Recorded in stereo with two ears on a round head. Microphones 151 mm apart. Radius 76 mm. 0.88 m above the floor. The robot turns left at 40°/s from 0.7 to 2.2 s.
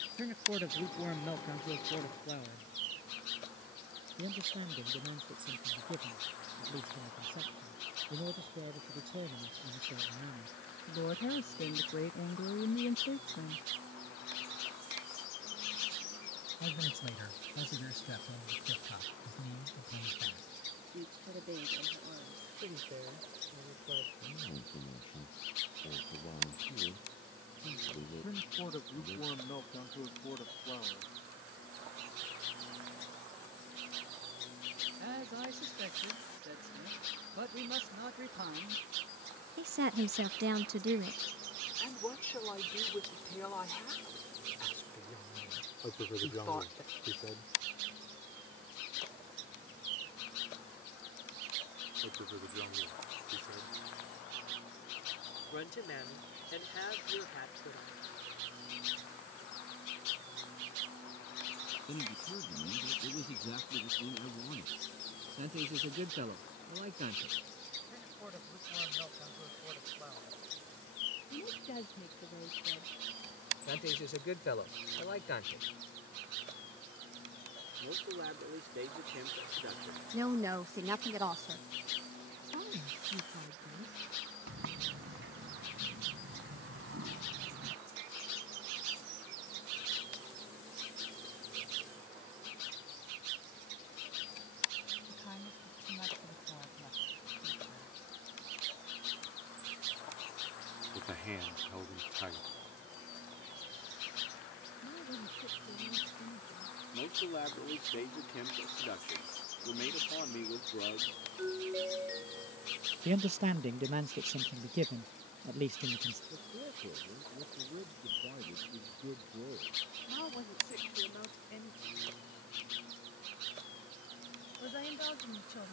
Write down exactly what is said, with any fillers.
Turn a quart of lukewarm milk onto a quart of flour. The understanding demands that something be given, at least in the conception, in order to be able to determine it in a certain manner. Lord Harris gained great Anglo-Indian statesman. Five minutes later, Elzevir stepped onto the cliff-top, his knee upon his back. Each had a babe in her arms. Pretty fair, I replied. No information. As the volunteer, turn a quart of lukewarm milk onto a quart of flour. As I suspected, said Smith, but we must not repine. He sat himself down to do it. And what shall I do with the pail I have? Asked the young man. I prefer the jungle, he said. I prefer the jungle, he said. Run to Mammy and have your hat put on. Then it occurred to me that it was exactly the thing I wanted. Dantes is a good fellow. I like Dante. Turn a quart of lukewarm milk onto a quart of flour. Milk does make the rose red. Dantes is a good fellow. I like Dante. Most elaborately staged attempts at seduction. No, no, say nothing at all, sir. Fine, replied Grace. The kindness was too much for the poor, bluffed creature. But the hands held him tight. Ma wouldn't sit through a night of anything. Most elaborately staged attempts at seduction were made upon me with drugs. The understanding demands that something be given, at least in the conception. The fork over, with the ribs divided, is good broiled. Ma wasn't sick to amount to anything. Was I indulging the children?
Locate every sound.
0.2 s a man speaking: 165° right; by 2.7 s 135° left
4.2 s a man speaking: 35° right (ahead or behind)
10.9 s a woman speaking: 65° left (ahead or behind)
16.6 s a man speaking: 70° left (ahead or behind)
20.9 s a woman speaking: 55° right (ahead or behind)
22.6 s a woman speaking: 45° right (ahead or behind)
24.2 s a man speaking: 30° left (ahead or behind)
28.2 s a man speaking: 25° left (ahead or behind)
35.0 s a man speaking: 65° right (ahead or behind)
39.6 s a woman speaking: 65° right (ahead or behind)
41.8 s a woman speaking: 10° left (ahead or behind)
45.8 s a man speaking: 20° left (ahead or behind)
52.0 s a man speaking: 75° right (ahead or behind)
55.5 s a woman speaking: 75° left (ahead or behind)
61.9 s a man speaking: 30° left (ahead or behind)
65.4 s a man speaking: 45° right (ahead or behind)
67.9 s a man speaking: 5° right (ahead or behind)
71.3 s a woman speaking: 40° left (ahead or behind)
73.7 s a man speaking: 75° left (ahead or behind)
77.8 s a man speaking: 70° right (ahead or behind)
80.1 s a woman speaking: 20° right (ahead or behind)
82.5 s a woman speaking: 45° right (ahead or behind)
84.5 s a sliding door: 90° right
95.1 s a woman speaking: 10° left (ahead or behind)
100.9 s a man speaking: 5° right (ahead or behind)
104.8 s a woman speaking: 55° left (ahead or behind)
106.9 s a man speaking: 50° left (ahead or behind)
111.4 s a doorbell: 15° right (ahead or behind)
113.0 s a man speaking: 40° right (ahead or behind)
116.3 s a man speaking: 35° right (ahead or behind)
120.1 s a woman speaking: 60° left (ahead or behind)
124.6 s a woman speaking: 60° left (ahead or behind)